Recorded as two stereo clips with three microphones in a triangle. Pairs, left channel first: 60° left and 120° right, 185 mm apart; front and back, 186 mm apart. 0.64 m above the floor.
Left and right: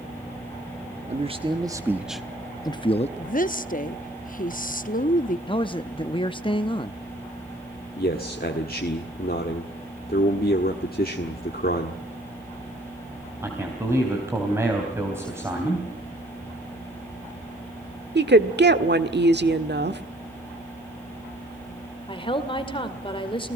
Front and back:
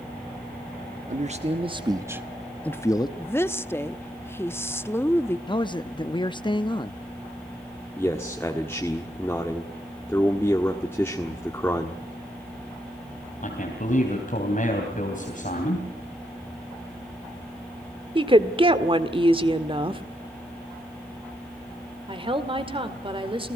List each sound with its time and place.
1.1 s a man speaking: 155° right, 1.1 m; by 3.1 s 50° left, 0.9 m
3.2 s a woman speaking: 75° left, 0.8 m
5.5 s a man speaking: 35° left, 0.6 m
8.0 s a man speaking: 75° left, 1.5 m
13.4 s a man speaking: 45° right, 3.5 m
18.1 s a woman speaking: 120° right, 1.4 m
22.1 s a woman speaking: 120° left, 1.9 m